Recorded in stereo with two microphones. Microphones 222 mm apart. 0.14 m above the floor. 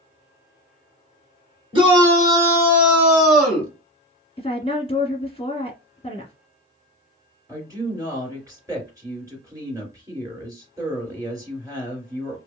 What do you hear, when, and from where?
1.7 s a shout: 25° right (ahead or behind), 2.5 m; by 3.7 s 5° left (ahead or behind), 2 m
4.4 s a woman speaking: 25° left (ahead or behind), 1.4 m
7.5 s a woman speaking: 15° right (ahead or behind), 2 m